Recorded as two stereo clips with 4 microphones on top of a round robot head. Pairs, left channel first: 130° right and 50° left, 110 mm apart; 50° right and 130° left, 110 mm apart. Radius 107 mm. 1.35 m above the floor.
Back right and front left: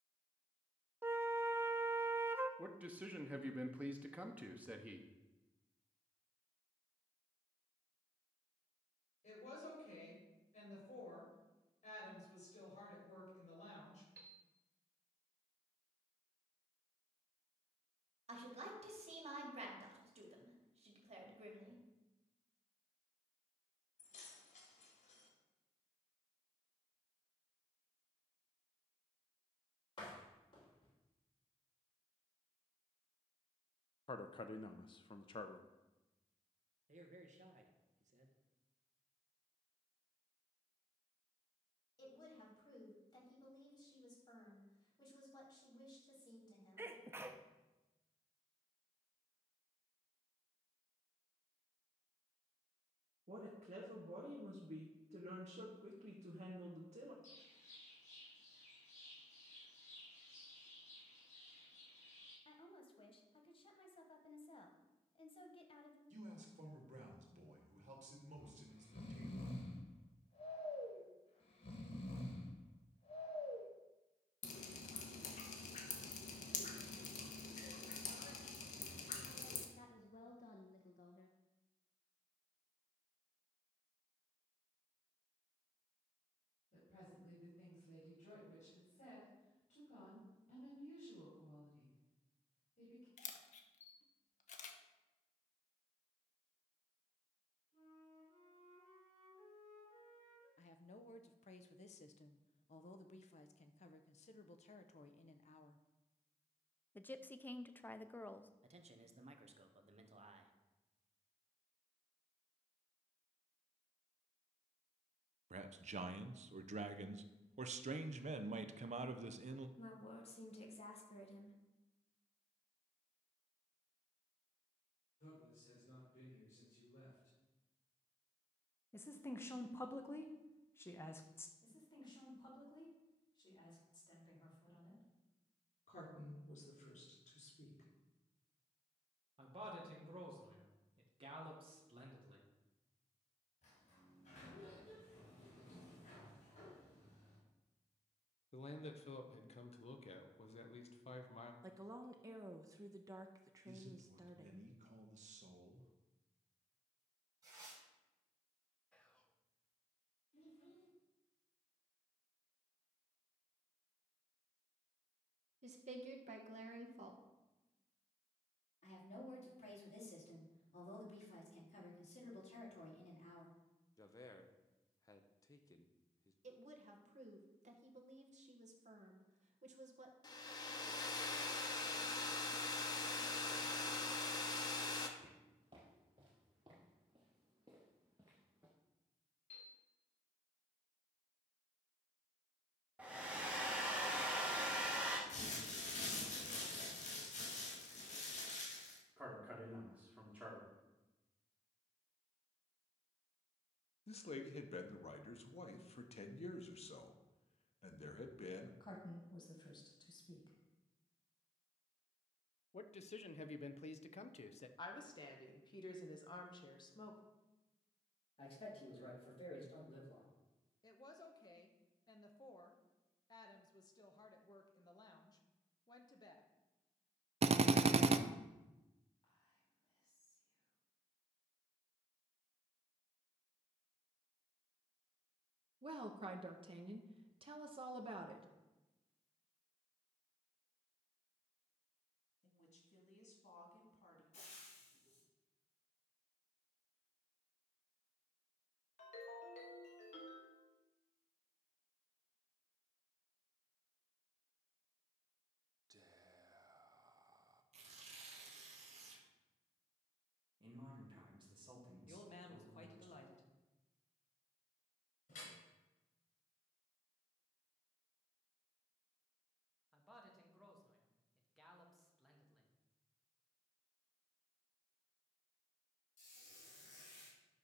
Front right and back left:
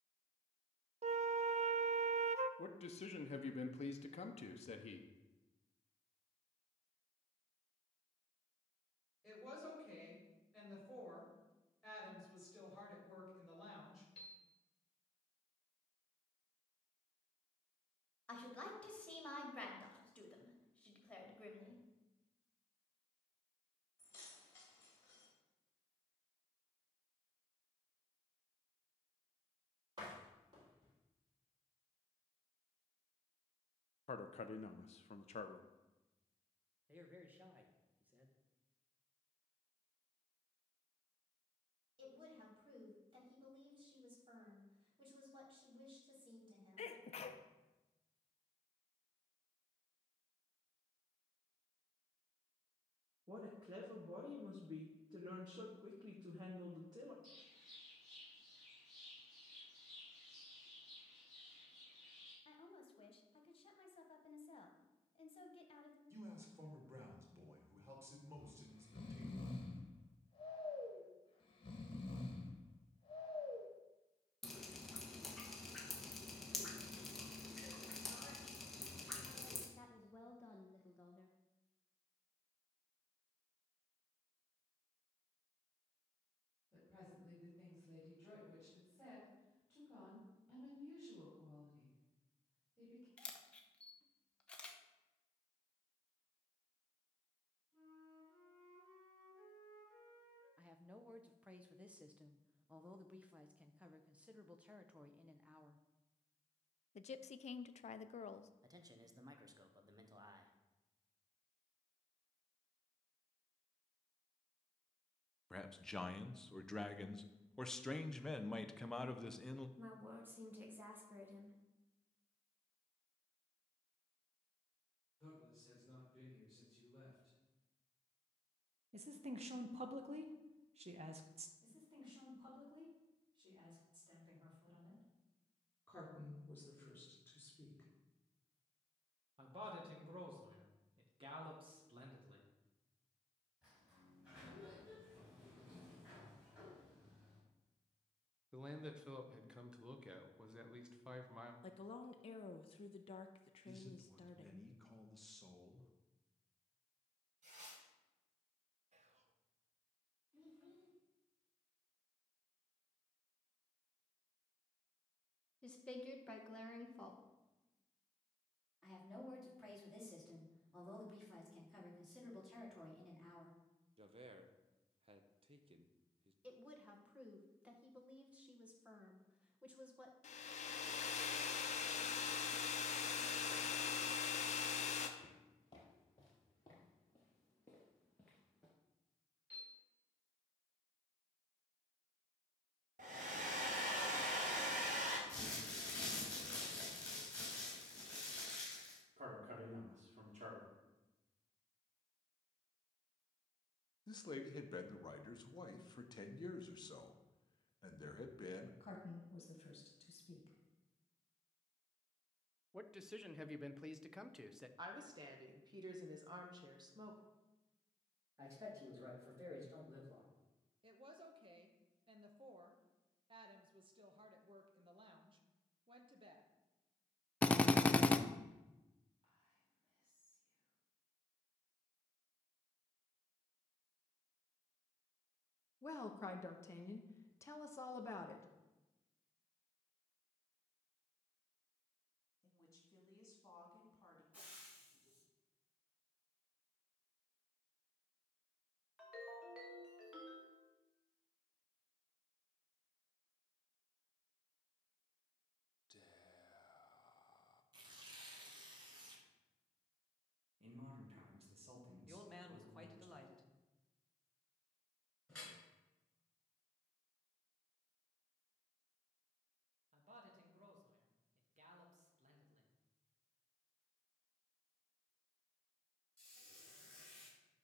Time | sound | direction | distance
1.0 | a flute | 120° left | 0.5 m
2.6 | a man speaking | 25° right | 0.8 m
9.2 | a woman speaking | 140° right | 6 m
14.2 | a piano | 20° right | 1.3 m
18.3 | a woman speaking | 30° left | 2 m
24.0 | keys jangling | 120° right | 2.5 m
30.0 | a door slam | 175° right | 3.5 m
34.1 | a man speaking | 80° right | 0.5 m
36.9 | a man speaking | 55° left | 1.5 m
42.0 | a woman speaking | 175° left | 3.5 m
46.8 | a sneeze | 20° right | 0.8 m
53.3 | a woman speaking | 75° left | 1.6 m
57.2 | a bird | 140° right | 5 m
62.5 | a woman speaking | 90° right | 1.4 m
66.1 | a man speaking | 60° left | 2 m
68.4 | snoring | 100° right | 1.5 m
74.4 | dripping | 140° right | 1.1 m
79.8 | a woman speaking | 125° right | 0.8 m
86.7 | a woman speaking | 135° right | 4.5 m
93.2 | a camera shutter | 130° right | 0.9 m
97.7 | a flute | 140° right | 6 m
100.6 | a woman speaking | 150° right | 0.7 m
107.0 | a woman speaking | 55° right | 0.6 m
108.6 | a man speaking | 70° left | 1.1 m
115.5 | a man speaking | 35° left | 0.6 m
119.8 | a woman speaking | 155° right | 1.6 m
125.2 | a man speaking | 140° right | 4.5 m
128.9 | a woman speaking | 160° left | 0.8 m
131.6 | a woman speaking | straight behind | 3.5 m
135.9 | a woman speaking | 125° right | 4 m
139.4 | a man speaking | 90° left | 1.6 m
143.6 | a sliding door | 150° right | 4.5 m
148.5 | a man speaking | 150° right | 0.9 m
151.6 | a woman speaking | 10° right | 0.6 m
153.7 | a man speaking | 40° left | 1.2 m
157.4 | tearing paper | 110° left | 3 m
158.9 | whispering | 150° left | 1.0 m
160.3 | a child speaking | 155° right | 3 m
165.6 | a woman speaking | 30° left | 1.1 m
168.8 | a woman speaking | 145° right | 3 m
174.0 | a man speaking | 170° left | 0.7 m
176.4 | a woman speaking | 50° left | 1.4 m
180.2 | a hair dryer | 75° right | 0.8 m
185.2 | footsteps | 5° left | 2.5 m
189.5 | a piano | 150° right | 4.5 m
193.0 | a hair dryer | 130° left | 1.2 m
195.3 | crumpling | 130° right | 3.5 m
199.2 | a man speaking | 130° left | 2.5 m
204.1 | a man speaking | 100° right | 0.9 m
208.8 | a woman speaking | 80° right | 1.3 m
212.7 | a man speaking | 145° right | 0.7 m
214.8 | a woman speaking | straight behind | 1.2 m
218.4 | a man speaking | 165° right | 4 m
220.8 | a woman speaking | 175° left | 0.9 m
227.4 | a drill | 25° left | 0.5 m
229.2 | whispering | straight behind | 4 m
235.8 | a woman speaking | 15° left | 0.8 m
242.4 | a woman speaking | 115° right | 2.5 m
244.3 | frying | 155° right | 3 m
249.0 | a ringtone | 145° right | 2 m
255.9 | whispering | 5° right | 0.8 m
257.7 | tearing paper | 80° left | 1.4 m
260.6 | a man speaking | 100° left | 1.9 m
262.1 | a man speaking | 135° right | 1.6 m
265.3 | dripping | 135° right | 4.5 m
269.9 | a man speaking | 140° left | 1.7 m
276.2 | a squeak | 135° right | 6 m